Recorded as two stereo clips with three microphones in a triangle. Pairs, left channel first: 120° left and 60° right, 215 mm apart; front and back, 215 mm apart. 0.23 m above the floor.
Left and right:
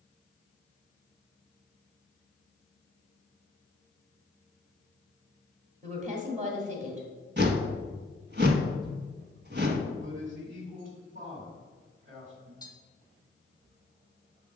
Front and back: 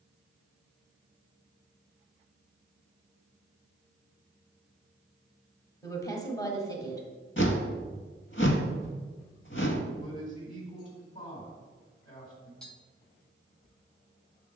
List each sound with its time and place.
5.8 s a woman speaking: 60° right, 1.5 m
7.4 s a whoosh: 20° right, 0.8 m
10.0 s a man speaking: 30° right, 1.6 m
12.6 s tapping: 80° left, 0.9 m